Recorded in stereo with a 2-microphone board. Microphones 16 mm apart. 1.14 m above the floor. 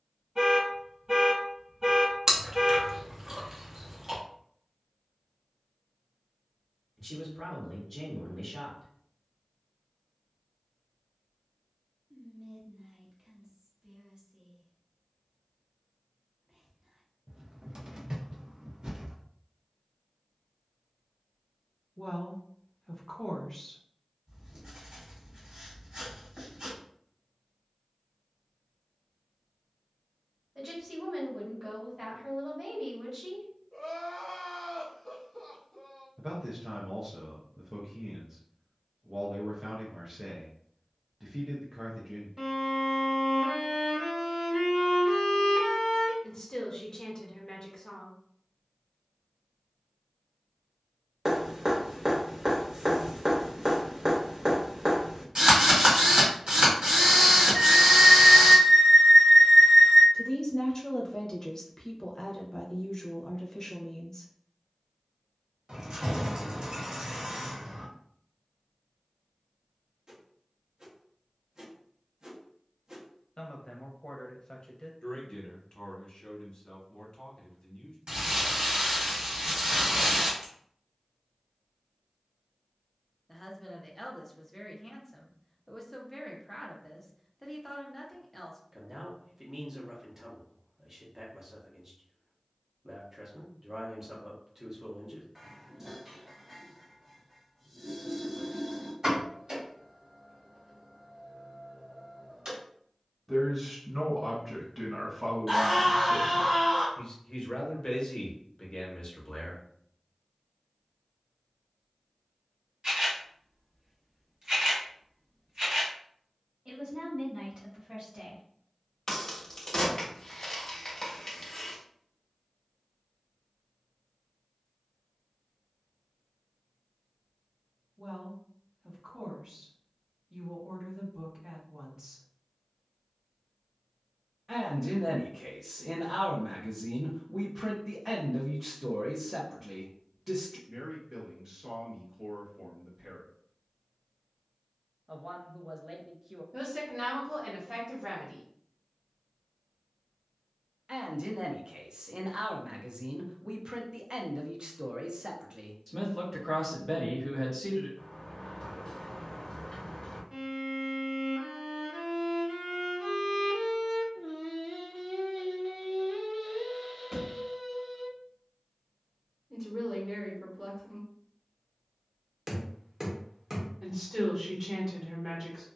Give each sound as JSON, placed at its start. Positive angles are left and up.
{"t": 0.3, "sound": "an alarm", "side_deg": -55, "distance_m": 1.8}
{"t": 2.3, "sound": "chewing", "side_deg": -30, "distance_m": 0.6}
{"t": 7.0, "sound": "a man speaking", "side_deg": -5, "distance_m": 1.4}
{"t": 12.1, "sound": "whispering", "side_deg": -45, "distance_m": 0.7}
{"t": 17.3, "sound": "a cupboard door", "side_deg": -65, "distance_m": 0.6}
{"t": 22.0, "sound": "a woman speaking", "side_deg": 25, "distance_m": 0.6}
{"t": 24.3, "sound": "writing", "side_deg": -65, "distance_m": 1.6}
{"t": 30.6, "sound": "a woman speaking", "side_deg": -25, "distance_m": 1.4}
{"t": 33.7, "sound": "crying", "side_deg": 20, "distance_m": 0.9}
{"t": 36.2, "sound": "a man speaking", "side_deg": -20, "distance_m": 0.5}
{"t": 42.4, "sound": "a violin", "side_deg": -20, "distance_m": 1.1}
{"t": 46.2, "sound": "a woman speaking", "side_deg": 45, "distance_m": 0.6}
{"t": 51.2, "sound": "dripping", "side_deg": -40, "distance_m": 1.0}
{"t": 55.4, "sound": "a drill", "side_deg": -85, "distance_m": 1.5}
{"t": 57.5, "sound": "a flute", "side_deg": 10, "distance_m": 0.6}
{"t": 60.1, "sound": "a woman speaking", "side_deg": 40, "distance_m": 0.6}
{"t": 65.7, "sound": "keys jangling", "side_deg": -60, "distance_m": 0.9}
{"t": 70.1, "sound": "a whoosh", "side_deg": -50, "distance_m": 0.7}
{"t": 73.4, "sound": "a man speaking", "side_deg": 60, "distance_m": 0.7}
{"t": 75.0, "sound": "a man speaking", "side_deg": 75, "distance_m": 0.9}
{"t": 78.1, "sound": "crumpling", "side_deg": -65, "distance_m": 1.6}
{"t": 80.4, "sound": "scissors", "side_deg": -55, "distance_m": 1.2}
{"t": 83.3, "sound": "a woman speaking", "side_deg": 5, "distance_m": 0.6}
{"t": 88.7, "sound": "a man speaking", "side_deg": -25, "distance_m": 0.8}
{"t": 95.3, "sound": "dishes clattering", "side_deg": -20, "distance_m": 0.8}
{"t": 99.0, "sound": "a pop", "side_deg": -55, "distance_m": 1.4}
{"t": 103.3, "sound": "a man speaking", "side_deg": -5, "distance_m": 1.2}
{"t": 105.5, "sound": "a scream", "side_deg": -20, "distance_m": 1.6}
{"t": 107.0, "sound": "a man speaking", "side_deg": 60, "distance_m": 0.8}
{"t": 112.8, "sound": "a camera shutter", "side_deg": -65, "distance_m": 1.7}
{"t": 116.7, "sound": "a woman speaking", "side_deg": -80, "distance_m": 0.9}
{"t": 119.1, "sound": "a crack", "side_deg": 35, "distance_m": 0.8}
{"t": 128.0, "sound": "a woman speaking", "side_deg": -55, "distance_m": 1.0}
{"t": 134.5, "sound": "a man speaking", "side_deg": -15, "distance_m": 0.6}
{"t": 140.7, "sound": "a man speaking", "side_deg": -40, "distance_m": 0.9}
{"t": 145.1, "sound": "a man speaking", "side_deg": -25, "distance_m": 0.5}
{"t": 146.5, "sound": "a woman speaking", "side_deg": -55, "distance_m": 0.9}
{"t": 150.9, "sound": "a man speaking", "side_deg": -60, "distance_m": 0.5}
{"t": 155.9, "sound": "a man speaking", "side_deg": 0, "distance_m": 1.1}
{"t": 158.0, "sound": "a sliding door", "side_deg": 65, "distance_m": 0.7}
{"t": 160.3, "sound": "a violin", "side_deg": -35, "distance_m": 0.6}
{"t": 164.2, "sound": "singing", "side_deg": -10, "distance_m": 0.5}
{"t": 167.1, "sound": "a thud", "side_deg": 20, "distance_m": 1.1}
{"t": 169.5, "sound": "a woman speaking", "side_deg": -15, "distance_m": 0.9}
{"t": 172.5, "sound": "knocking", "side_deg": -20, "distance_m": 0.8}
{"t": 173.8, "sound": "a woman speaking", "side_deg": -20, "distance_m": 1.2}